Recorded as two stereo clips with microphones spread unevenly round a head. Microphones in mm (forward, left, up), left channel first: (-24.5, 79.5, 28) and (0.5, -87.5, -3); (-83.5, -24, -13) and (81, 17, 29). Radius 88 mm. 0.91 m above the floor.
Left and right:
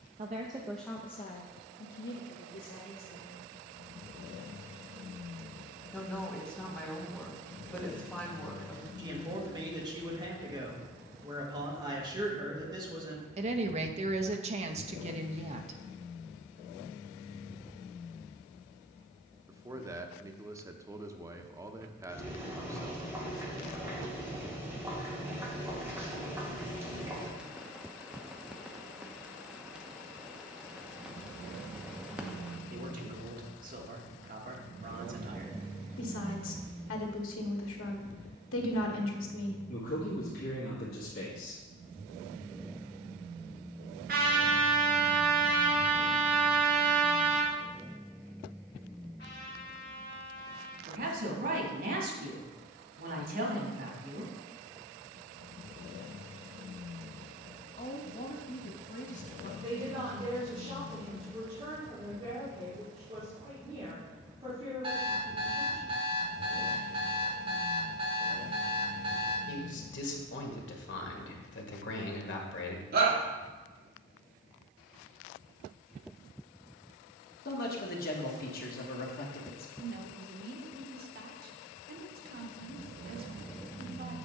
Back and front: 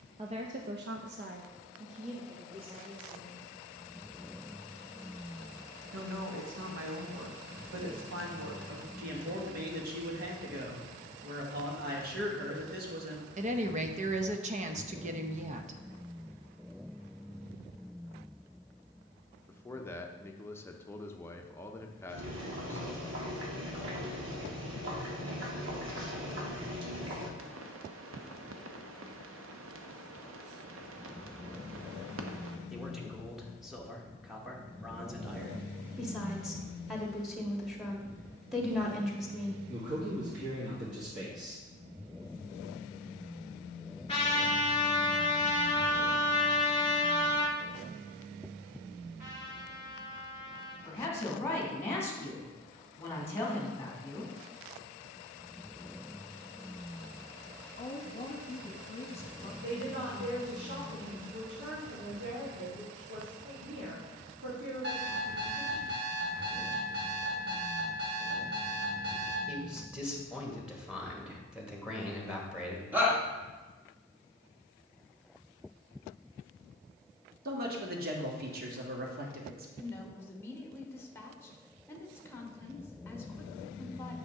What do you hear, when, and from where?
0.2 s a woman speaking: 55° right, 0.8 m; by 3.5 s 80° left, 2.5 m
5.9 s a woman speaking: 10° left, 1.6 m
9.0 s a man speaking: 25° right, 1.6 m
13.4 s a woman speaking: 40° right, 0.8 m
19.5 s a man speaking: 125° right, 0.7 m
22.1 s boiling: 5° right, 1.8 m
27.4 s a pop: straight ahead, 0.9 m
32.7 s a man speaking: 85° right, 1.4 m
36.0 s a woman speaking: 105° left, 1.6 m
39.7 s a man speaking: 70° left, 1.7 m
44.1 s a trumpet: 105° right, 2 m
49.2 s a trumpet: 60° left, 2.5 m
50.9 s a woman speaking: 95° right, 2 m
57.8 s a woman speaking: 150° left, 1.0 m
59.6 s a woman speaking: 20° right, 2.5 m
64.8 s an alarm clock: 20° right, 1.6 m
69.5 s a man speaking: 105° left, 1.7 m
72.9 s a shout: 70° right, 1.8 m
77.5 s a man speaking: 55° left, 1.4 m
79.8 s a woman speaking: 95° right, 1.3 m